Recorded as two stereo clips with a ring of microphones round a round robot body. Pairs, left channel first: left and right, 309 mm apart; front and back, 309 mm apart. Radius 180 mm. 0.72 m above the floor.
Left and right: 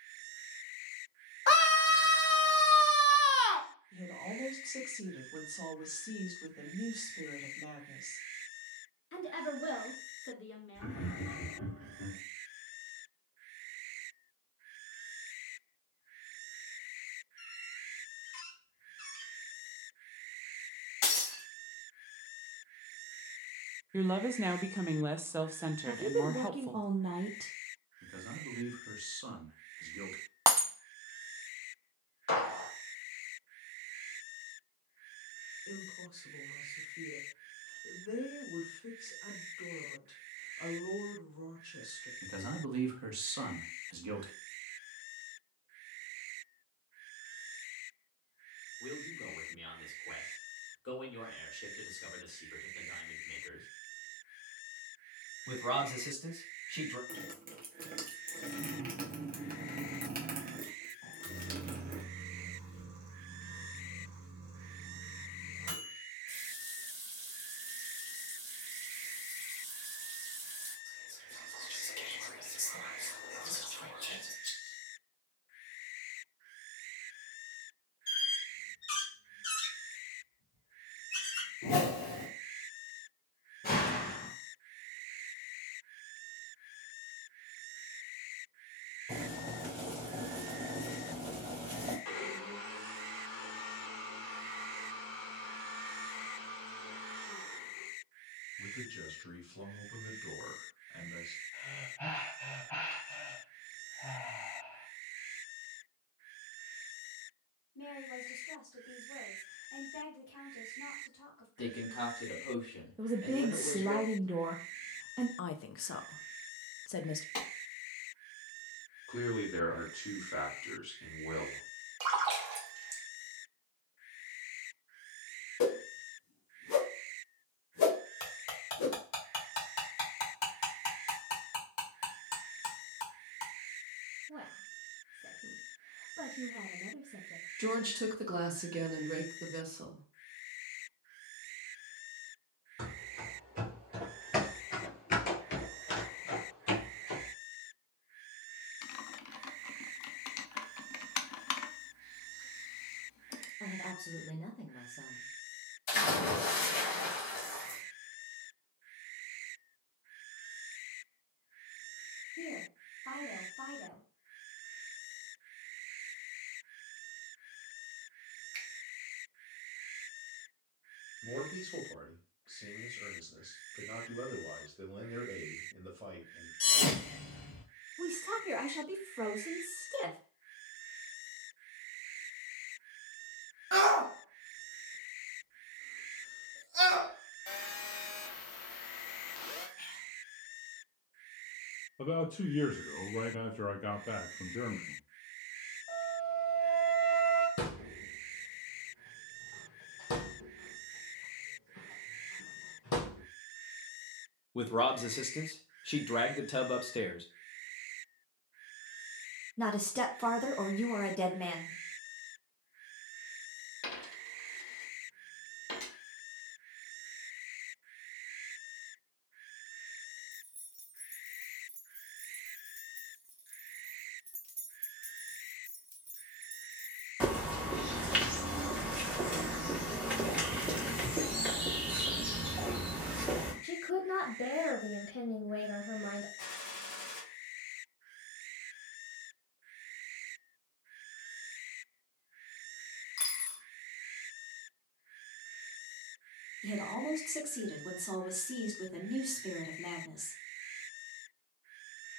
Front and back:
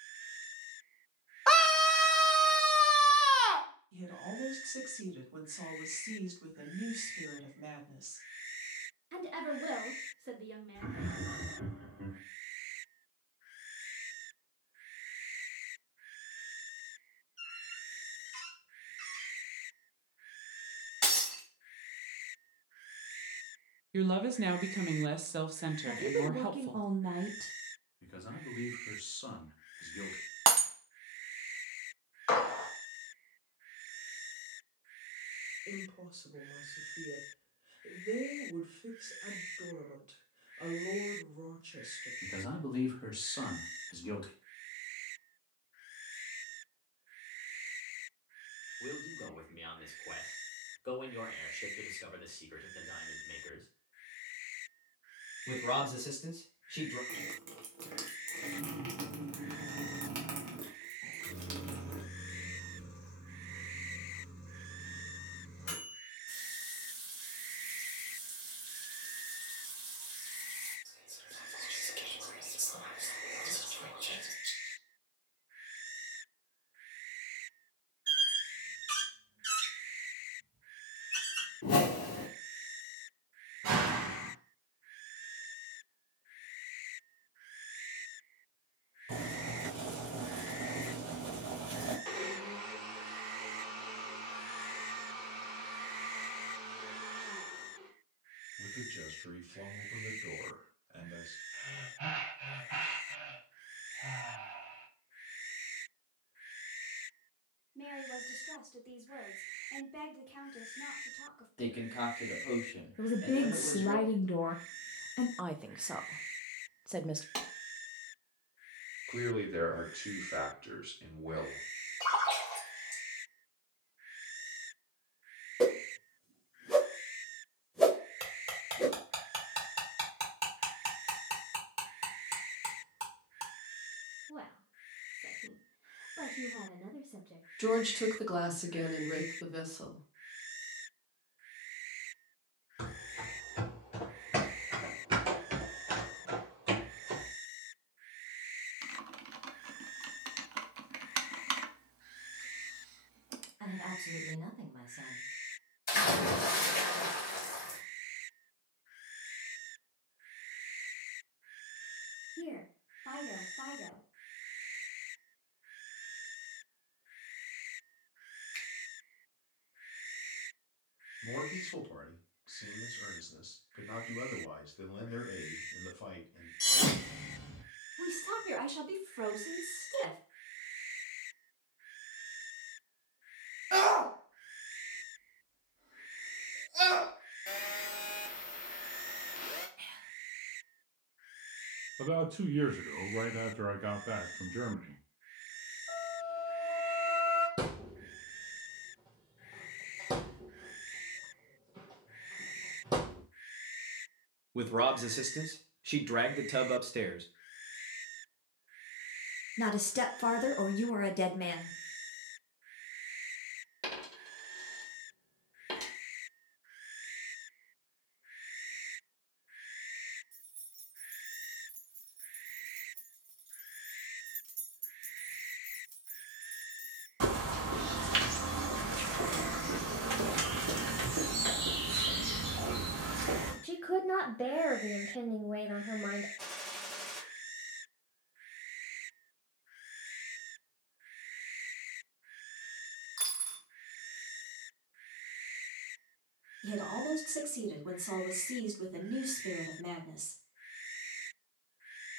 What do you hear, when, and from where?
1.5 s a scream: 85° left, 0.9 m
3.9 s a woman speaking: 170° left, 1.6 m
9.1 s a woman speaking: 130° left, 1.3 m
10.8 s laughter: 125° left, 1.8 m
17.4 s a squeak: 110° left, 2.0 m
21.0 s breaking glass: 90° left, 1.7 m
23.9 s a woman speaking: 165° right, 0.5 m
25.9 s a woman speaking: 145° right, 0.5 m
28.0 s a man speaking: 45° right, 0.8 m
30.5 s breaking glass: 165° right, 0.7 m
32.3 s a gunshot: 30° left, 1.5 m
35.7 s a woman speaking: 115° left, 2 m
42.2 s a man speaking: 75° right, 0.9 m
48.8 s a man speaking: 55° left, 1.7 m
55.5 s a man speaking: 65° right, 1.5 m
57.1 s dripping: 155° right, 0.9 m
61.0 s a microwave: 60° right, 1.2 m
66.3 s a running tap: 160° right, 1.9 m
70.8 s whispering: 115° left, 2 m
74.4 s a rattle: 125° left, 1.7 m
78.1 s a squeak: 125° left, 1.7 m
81.6 s a whoosh: 45° left, 0.9 m
83.6 s a door slam: 150° left, 1.0 m
89.1 s boiling: 165° right, 1.9 m
92.0 s a blender: 105° left, 2.0 m
98.6 s a man speaking: 115° left, 2 m
101.5 s breathing: 170° left, 0.7 m
107.8 s a woman speaking: 90° left, 1.6 m
111.6 s a man speaking: 65° left, 1.9 m
113.0 s a woman speaking: 25° right, 0.6 m
115.4 s a woman speaking: 95° left, 0.5 m
117.3 s a clap: 90° left, 1.7 m
119.1 s a man speaking: 125° left, 1.5 m
122.0 s a splash: 75° right, 0.9 m
125.6 s a whoosh: 90° left, 0.6 m
128.2 s cutlery clinking: 110° left, 1.8 m
134.3 s a woman speaking: 110° right, 1.0 m
137.6 s a woman speaking: 90° right, 1.1 m
142.8 s running footsteps: 50° right, 1.0 m; by 147.3 s 130° left, 1.6 m
148.8 s typing on a keyboard: 130° left, 0.5 m
153.6 s a woman speaking: 160° left, 1.0 m
155.9 s a splash: 60° left, 1.6 m
162.4 s a woman speaking: 65° left, 1.6 m
168.5 s a finger snap: 45° right, 1.0 m
171.2 s a man speaking: 10° right, 1.0 m
176.6 s a thud: 75° left, 1.3 m
178.0 s a woman speaking: 170° right, 1.3 m
183.7 s a shout: 125° right, 1.2 m
187.5 s a phone buzzing: 65° left, 0.8 m
189.8 s whispering: 135° left, 0.6 m
192.0 s a man speaking: 145° left, 0.6 m
195.9 s a flute: 35° left, 1.7 m
197.6 s a thud: 105° left, 1.2 m
204.6 s a man speaking: 150° left, 0.6 m
209.6 s a woman speaking: 10° left, 0.7 m
213.8 s a dropped coin: 100° left, 1.8 m
220.3 s keys jangling: 160° right, 2 m
227.2 s a bird: 175° right, 1.6 m
233.6 s a woman speaking: 80° left, 0.7 m
236.4 s a gunshot: 90° left, 1.0 m
243.2 s a dropped coin: 100° left, 1.1 m
246.6 s a woman speaking: straight behind, 2.0 m